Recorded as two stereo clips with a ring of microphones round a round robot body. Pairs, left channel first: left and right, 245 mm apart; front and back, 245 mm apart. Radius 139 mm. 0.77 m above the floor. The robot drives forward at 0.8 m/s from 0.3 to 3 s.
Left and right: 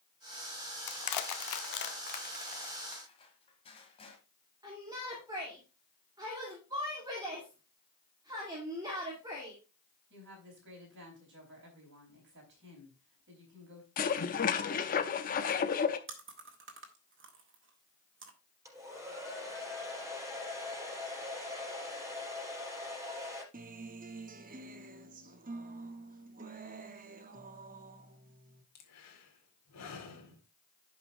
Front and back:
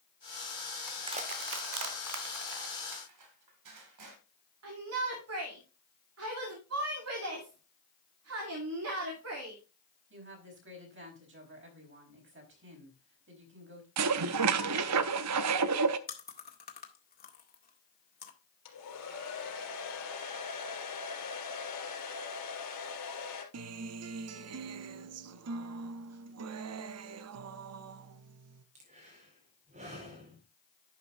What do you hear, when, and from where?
0.9 s crushing: 90° left, 0.6 m; by 4.2 s 160° left, 1.8 m
4.6 s a shout: 165° right, 2.5 m
10.1 s a woman speaking: 140° right, 4 m
14.0 s dishes clattering: 150° left, 0.6 m
16.1 s chewing: 50° right, 1.9 m
18.6 s a hair dryer: 10° right, 3.5 m
23.5 s a guitar: 150° right, 0.5 m
28.8 s breathing: 115° left, 2 m